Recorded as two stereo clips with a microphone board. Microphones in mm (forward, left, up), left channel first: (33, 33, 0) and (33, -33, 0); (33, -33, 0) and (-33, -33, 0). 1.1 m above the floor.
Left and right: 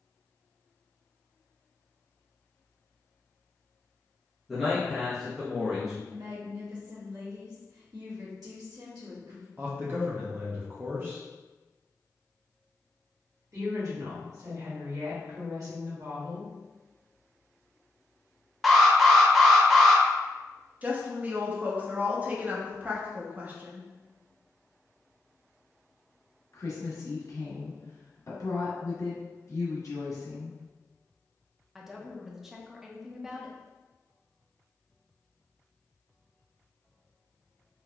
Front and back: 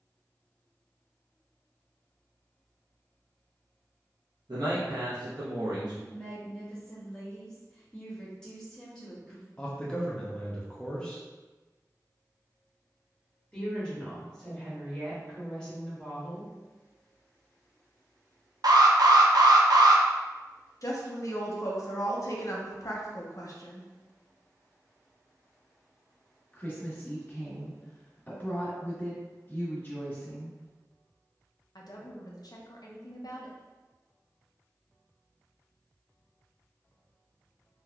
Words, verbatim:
The night passed at the moorings Magnificent ladies, you've reduced him to a gr- Off the government land, of course. The original, said Henriette, caressing the bauble. Just when the old folks are all taken up with practical question. Christmas Eve came, brought with it few rejoicing. I don't remember the check or anything about it.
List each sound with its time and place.
4.5 s a man speaking: 175° right, 0.9 m
6.1 s a woman speaking: 80° right, 1.5 m
9.6 s a man speaking: 65° right, 0.5 m
13.5 s a woman speaking: 75° right, 1.7 m
18.6 s an alarm: 175° right, 0.5 m
20.8 s a woman speaking: 25° right, 0.7 m
26.5 s a woman speaking: 60° left, 1.3 m
31.8 s a woman speaking: 5° right, 0.6 m